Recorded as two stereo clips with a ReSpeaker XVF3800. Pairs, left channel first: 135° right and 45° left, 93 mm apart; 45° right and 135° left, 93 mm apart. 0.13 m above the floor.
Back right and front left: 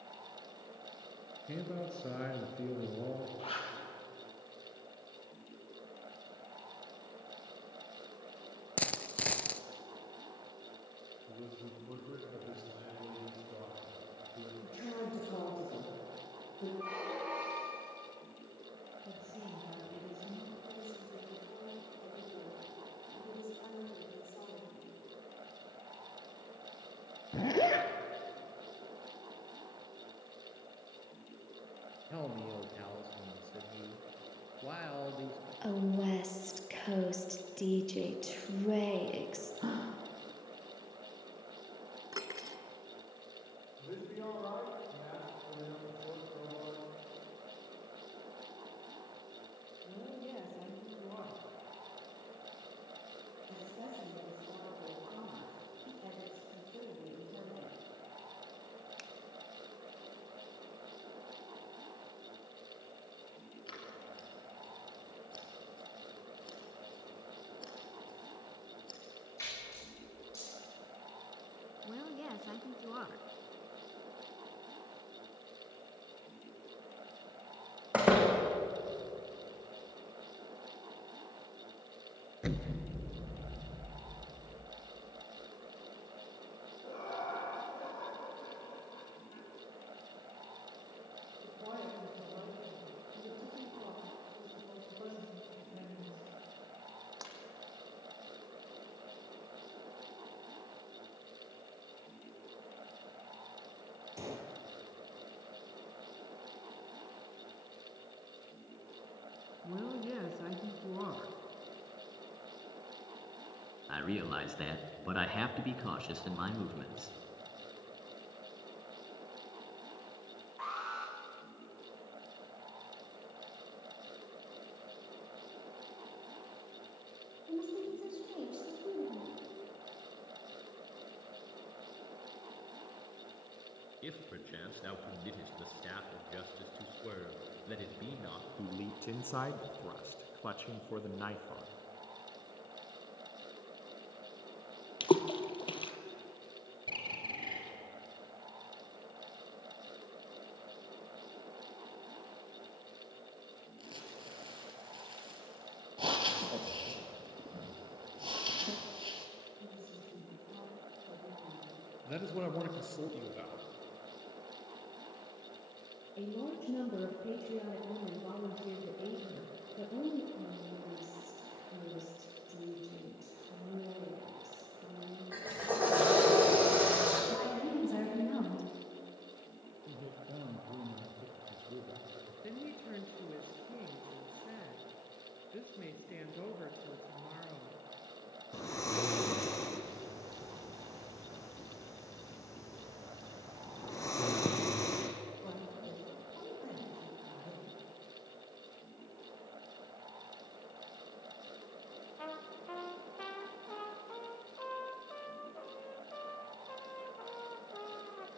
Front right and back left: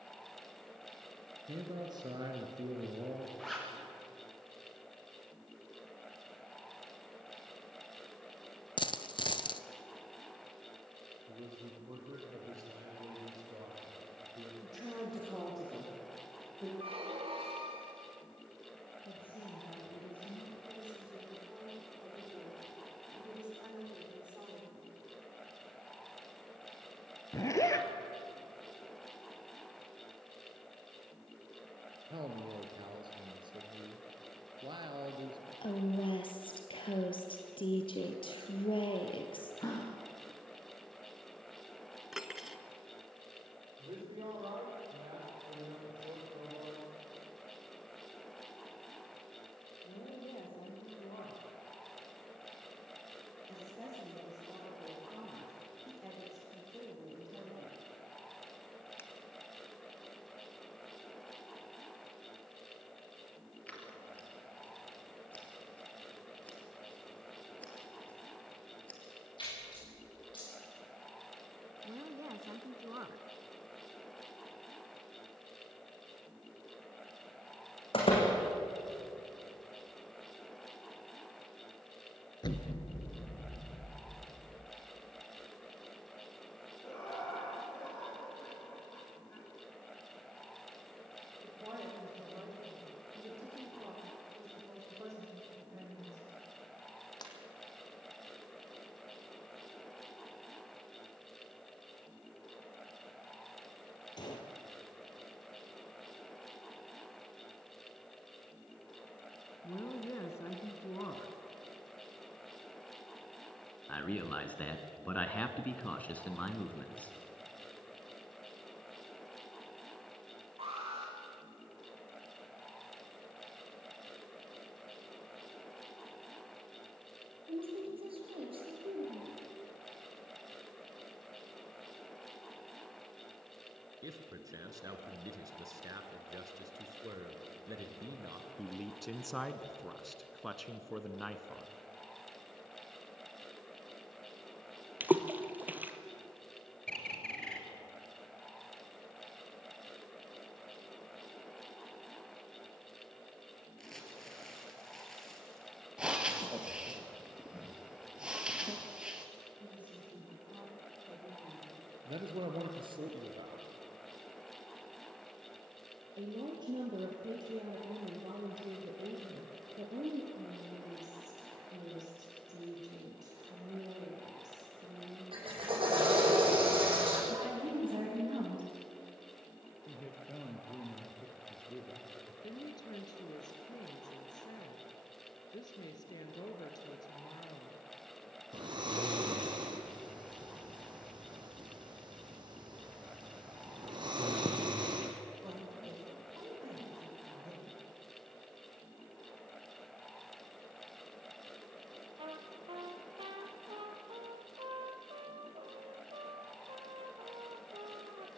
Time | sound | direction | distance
1.5 | a man speaking | 150° left | 2 m
3.4 | a zipper | 130° right | 5 m
8.8 | a dropped coin | 60° right | 0.6 m
11.3 | a man speaking | 85° left | 5 m
14.6 | a woman speaking | 135° right | 5 m
16.8 | a squeak | 120° left | 2.5 m
19.1 | a woman speaking | 50° right | 4 m
20.7 | a woman speaking | 145° right | 8 m
27.3 | a zipper | 95° right | 1.3 m
32.1 | a man speaking | 150° left | 1.9 m
35.6 | a woman speaking | 50° right | 2.5 m
39.6 | a gasp | 5° left | 5 m
42.1 | cutlery clinking | 50° left | 1.0 m
43.8 | a man speaking | 160° left | 9 m
49.8 | a woman speaking | 45° right | 4.5 m
53.5 | a woman speaking | 45° left | 4 m
59.0 | a finger snap | 45° right | 1.1 m
63.7 | scissors | 120° right | 3 m
69.4 | a splash | 75° right | 9 m
71.8 | a woman speaking | 130° left | 1.3 m
77.9 | a door slam | 30° right | 5 m
82.4 | an explosion | 40° right | 1.3 m
86.8 | laughter | 100° right | 8 m
91.4 | a woman speaking | 75° left | 7.5 m
97.2 | a ringtone | 5° right | 3 m
104.2 | a gunshot | 10° right | 1.9 m
109.6 | a woman speaking | 35° right | 1.6 m
113.9 | a man speaking | 15° right | 1.4 m
120.6 | an alarm | 130° left | 6 m
127.5 | a woman speaking | 125° left | 5.5 m
134.0 | a man speaking | 160° left | 2 m
138.6 | a man speaking | 130° right | 1.1 m
145.0 | a splash | 155° right | 1.2 m
146.9 | a bird | 35° left | 2.5 m
153.8 | crumpling | 40° left | 3.5 m
156.0 | breathing | 55° left | 1.9 m
159.6 | a woman speaking | 60° left | 7 m
162.1 | a man speaking | 140° left | 2 m
166.2 | a woman speaking | 165° left | 2.5 m
170.3 | a woman speaking | 95° left | 4 m
175.3 | a drill | 115° left | 7 m
177.3 | a woman speaking | 165° left | 8.5 m
179.9 | a man speaking | 30° left | 2.5 m
182.4 | a woman speaking | 70° right | 2 m
188.5 | snoring | 170° left | 2 m
195.4 | a woman speaking | straight behind | 9 m
202.2 | a trumpet | 150° left | 1.2 m